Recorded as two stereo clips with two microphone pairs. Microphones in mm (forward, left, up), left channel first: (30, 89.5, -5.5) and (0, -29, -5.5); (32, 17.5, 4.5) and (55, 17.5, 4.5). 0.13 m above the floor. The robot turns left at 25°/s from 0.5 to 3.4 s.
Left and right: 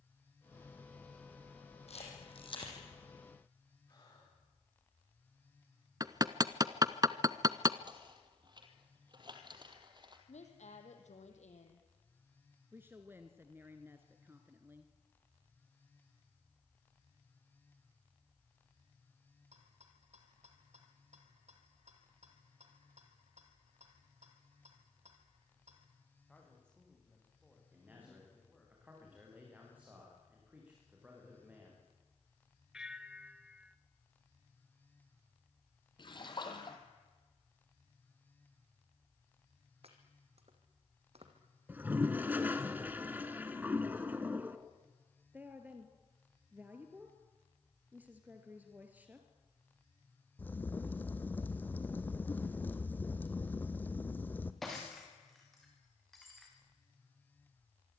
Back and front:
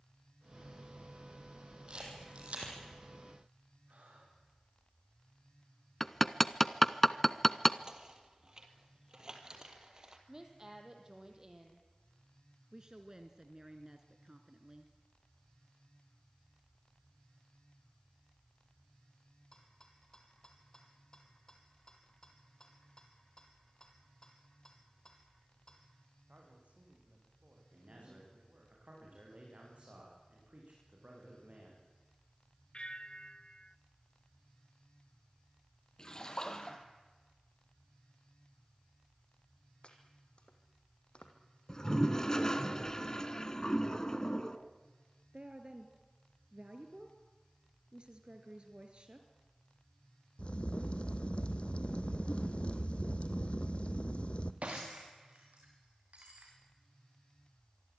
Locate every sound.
1.9 s a camera shutter: 50° left, 6 m; by 2.7 s 30° left, 6 m
3.9 s breathing: 20° left, 9.5 m
6.0 s hammering: 105° right, 0.7 m
7.8 s knocking: 55° right, 2.5 m
10.3 s a woman speaking: 65° left, 4.5 m
12.7 s a woman speaking: 40° right, 1.4 m
19.5 s a rattle: 115° right, 3 m
26.3 s a man speaking: 10° right, 8 m
27.7 s a man speaking: 30° right, 9 m
32.7 s a bell: 170° left, 0.9 m
36.0 s a splash: 120° left, 2.5 m
39.8 s chopping: 135° right, 3 m
41.7 s a toilet flushing: 160° right, 1.4 m
45.3 s a woman speaking: 30° right, 2.5 m
50.4 s a crack: 150° left, 1.4 m
54.6 s breaking glass: 15° right, 7.5 m